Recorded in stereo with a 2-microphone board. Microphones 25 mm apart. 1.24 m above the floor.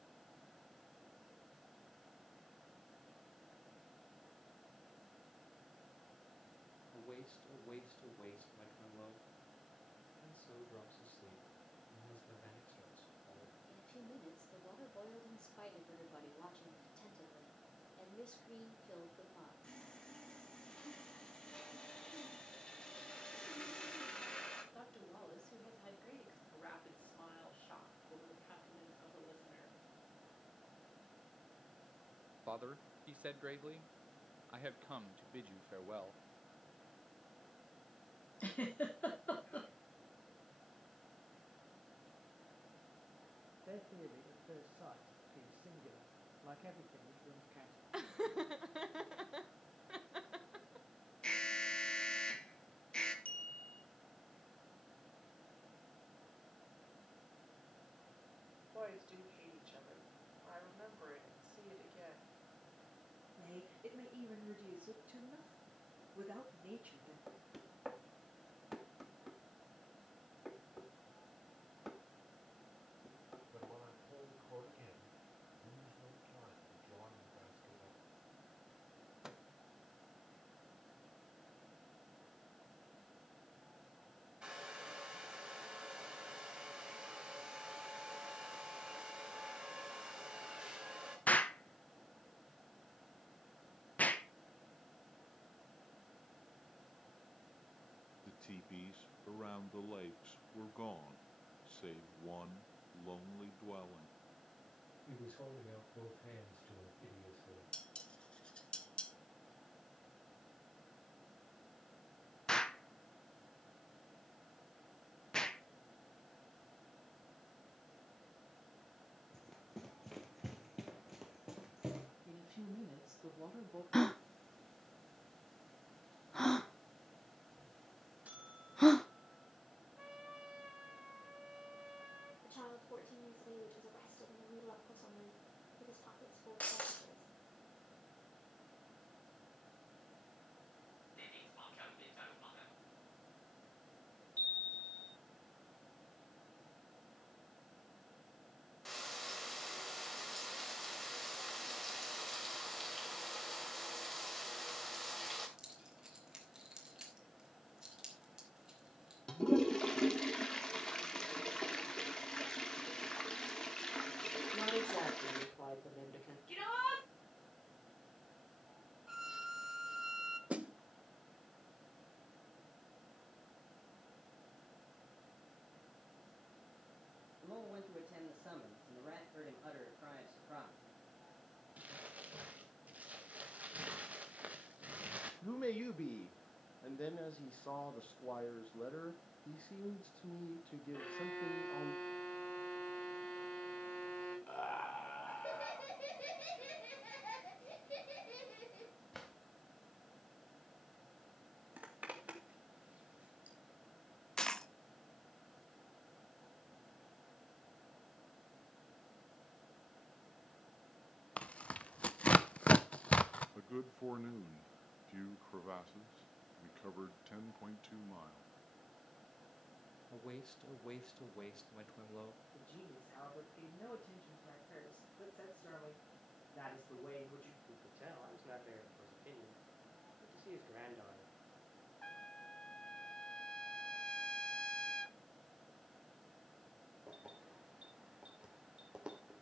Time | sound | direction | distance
6.9 | a man speaking | 40° left (ahead or behind) | 2.5 m
13.7 | a woman speaking | 40° left (ahead or behind) | 5 m
19.6 | sawing | 40° left (ahead or behind) | 2.5 m
24.7 | a woman speaking | 35° left (ahead or behind) | 6 m
26.5 | a woman speaking | 65° left (ahead or behind) | 4.5 m
32.5 | a man speaking | 55° right (ahead or behind) | 0.7 m
38.4 | a giggle | 85° left | 3 m
43.7 | a man speaking | 85° right | 1.8 m
47.9 | laughter | 20° right (ahead or behind) | 1.2 m
51.2 | an alarm | 30° left (ahead or behind) | 1.4 m
53.2 | a clink | 50° left (ahead or behind) | 1.2 m
58.7 | a woman speaking | 40° right (ahead or behind) | 5 m
63.4 | a woman speaking | 70° right (ahead or behind) | 4 m
67.3 | knocking | centre (ahead or behind) | 1.6 m
73.5 | a man speaking | 65° right (ahead or behind) | 5.5 m
79.2 | a microwave | 25° right (ahead or behind) | 0.9 m
84.4 | a hair dryer | 30° right (ahead or behind) | 3 m
91.3 | an explosion | 70° left (ahead or behind) | 1.0 m
98.2 | a man speaking | 40° left (ahead or behind) | 0.9 m
105.1 | a man speaking | 70° left (ahead or behind) | 5.5 m
107.7 | dishes clattering | 35° left (ahead or behind) | 1.0 m
112.5 | an explosion | 20° left (ahead or behind) | 0.8 m
119.3 | running footsteps | 15° left (ahead or behind) | 2.5 m
122.2 | a woman speaking | 20° right (ahead or behind) | 3 m
123.9 | a gasp | 15° left (ahead or behind) | 0.9 m
128.2 | a buzzer | 70° right (ahead or behind) | 5 m
130.0 | a trumpet | 30° right (ahead or behind) | 2.5 m
132.4 | a woman speaking | 85° left | 3 m
136.6 | breaking glass | 70° left (ahead or behind) | 2.5 m
141.2 | whispering | 85° left | 1.8 m
144.4 | a chime | 85° left | 5.5 m
148.8 | frying | 15° left (ahead or behind) | 2.5 m
155.6 | keys jangling | 20° right (ahead or behind) | 3 m
159.3 | a toilet flushing | 20° left (ahead or behind) | 1.7 m
164.5 | a woman speaking | 65° left (ahead or behind) | 4.5 m
166.5 | a shout | 50° left (ahead or behind) | 5.5 m
169.1 | a violin | 15° right (ahead or behind) | 0.6 m
170.5 | a snare drum | 50° right (ahead or behind) | 0.8 m
177.4 | a man speaking | 55° right (ahead or behind) | 3 m
181.8 | crumpling | 75° right (ahead or behind) | 1.6 m
185.4 | a man speaking | 55° left (ahead or behind) | 2.0 m
190.9 | a violin | 70° left (ahead or behind) | 4 m
194.5 | laughter | 85° left | 4 m
199.1 | a drawer | 15° left (ahead or behind) | 2.0 m
201.8 | a zipper | 75° right (ahead or behind) | 2.0 m
204.4 | a dropped coin | 25° left (ahead or behind) | 0.6 m
211.4 | tearing paper | 55° left (ahead or behind) | 0.5 m
213.6 | a man speaking | 20° right (ahead or behind) | 0.9 m
220.1 | a man speaking | 20° left (ahead or behind) | 1.6 m
222.5 | a man speaking | 80° left | 3.5 m
227.7 | a man speaking | 80° right | 3 m
232.0 | a trumpet | 30° left (ahead or behind) | 0.6 m
237.1 | keys jangling | 40° right (ahead or behind) | 2.5 m